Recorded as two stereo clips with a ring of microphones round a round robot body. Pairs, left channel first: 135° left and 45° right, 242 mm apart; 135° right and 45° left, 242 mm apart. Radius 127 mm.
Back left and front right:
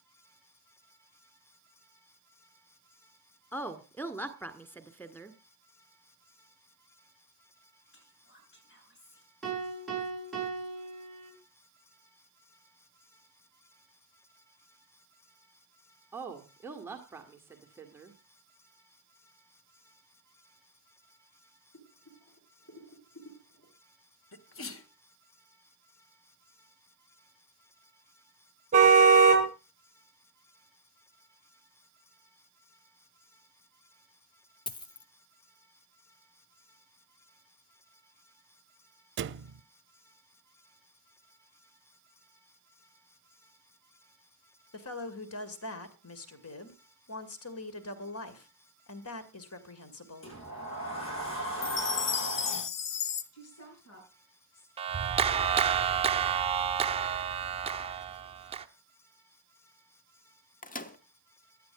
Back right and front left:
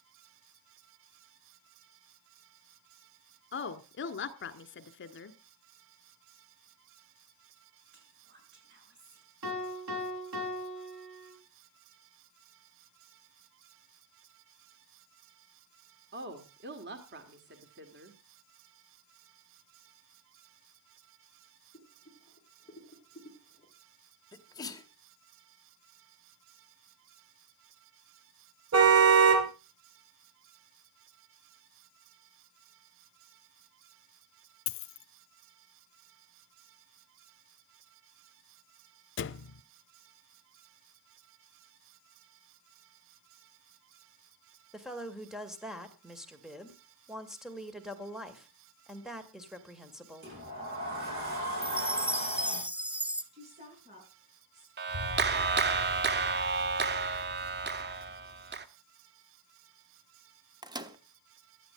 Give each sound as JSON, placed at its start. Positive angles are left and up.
{"t": 3.5, "sound": "a woman speaking", "azimuth_deg": -145, "distance_m": 1.7}
{"t": 7.9, "sound": "whispering", "azimuth_deg": 90, "distance_m": 7.5}
{"t": 9.4, "sound": "a piano", "azimuth_deg": 45, "distance_m": 7.0}
{"t": 16.1, "sound": "a woman speaking", "azimuth_deg": 30, "distance_m": 1.8}
{"t": 21.7, "sound": "boiling", "azimuth_deg": 155, "distance_m": 7.0}
{"t": 24.3, "sound": "a sneeze", "azimuth_deg": 150, "distance_m": 1.9}
{"t": 28.7, "sound": "a car horn", "azimuth_deg": 20, "distance_m": 3.5}
{"t": 34.7, "sound": "a dropped coin", "azimuth_deg": -155, "distance_m": 0.6}
{"t": 39.2, "sound": "a thud", "azimuth_deg": -90, "distance_m": 0.6}
{"t": 44.7, "sound": "a woman speaking", "azimuth_deg": 135, "distance_m": 2.0}
{"t": 50.2, "sound": "a sliding door", "azimuth_deg": 95, "distance_m": 10.0}
{"t": 51.6, "sound": "a chime", "azimuth_deg": 130, "distance_m": 1.0}
{"t": 53.3, "sound": "a woman speaking", "azimuth_deg": 110, "distance_m": 7.5}
{"t": 54.8, "sound": "a clap", "azimuth_deg": 15, "distance_m": 1.1}
{"t": 60.6, "sound": "a microwave", "azimuth_deg": 110, "distance_m": 1.1}